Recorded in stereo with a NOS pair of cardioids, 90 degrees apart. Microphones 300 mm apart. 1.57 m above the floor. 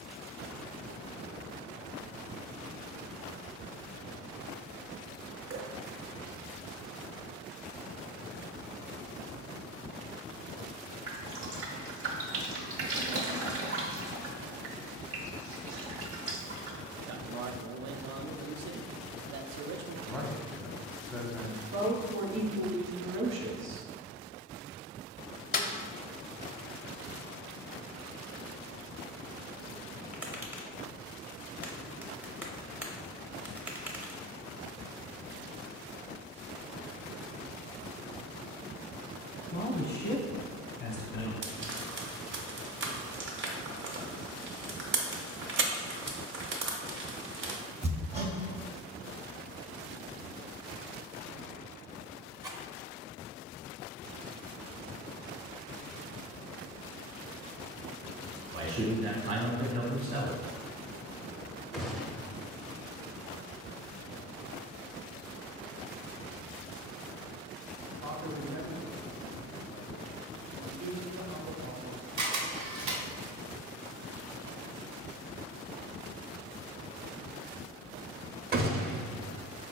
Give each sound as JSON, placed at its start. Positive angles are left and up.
{"t": 5.5, "sound": "dripping", "azimuth_deg": -45, "distance_m": 0.7}
{"t": 11.1, "sound": "dripping", "azimuth_deg": -50, "distance_m": 0.8}
{"t": 17.1, "sound": "a man speaking", "azimuth_deg": -65, "distance_m": 0.5}
{"t": 20.1, "sound": "a man speaking", "azimuth_deg": 5, "distance_m": 0.6}
{"t": 21.7, "sound": "a woman speaking", "azimuth_deg": -40, "distance_m": 0.9}
{"t": 25.5, "sound": "a snare drum", "azimuth_deg": 30, "distance_m": 0.5}
{"t": 30.1, "sound": "tapping", "azimuth_deg": -5, "distance_m": 0.5}
{"t": 39.5, "sound": "a man speaking", "azimuth_deg": 45, "distance_m": 0.7}
{"t": 41.4, "sound": "frying", "azimuth_deg": -45, "distance_m": 0.7}
{"t": 47.8, "sound": "hammering", "azimuth_deg": -20, "distance_m": 0.7}
{"t": 52.4, "sound": "a rattle", "azimuth_deg": -15, "distance_m": 0.5}
{"t": 58.5, "sound": "a man speaking", "azimuth_deg": -45, "distance_m": 1.1}
{"t": 61.7, "sound": "a gunshot", "azimuth_deg": 0, "distance_m": 0.5}
{"t": 67.9, "sound": "a man speaking", "azimuth_deg": -65, "distance_m": 0.9}
{"t": 72.2, "sound": "a camera shutter", "azimuth_deg": -70, "distance_m": 0.9}
{"t": 78.5, "sound": "a gunshot", "azimuth_deg": -35, "distance_m": 0.6}